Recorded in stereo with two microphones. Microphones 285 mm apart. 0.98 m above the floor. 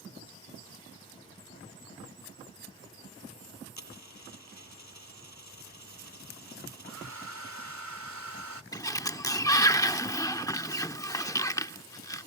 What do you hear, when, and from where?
3.8 s a dropped coin: 80° left
6.8 s a hair dryer: 85° right
8.7 s a sliding door: 15° left (ahead or behind)